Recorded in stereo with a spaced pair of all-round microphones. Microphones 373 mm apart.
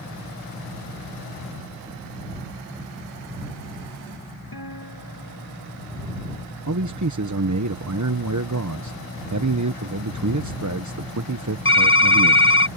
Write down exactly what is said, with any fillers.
All these pieces are made of iron wire gauze, having the interval between its threads the twenty-fifth part of an inch.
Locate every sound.
4.5 s a guitar: 75° left (ahead or behind)
6.7 s a man speaking: 50° right (ahead or behind)
11.7 s typing on a keyboard: 35° left (ahead or behind)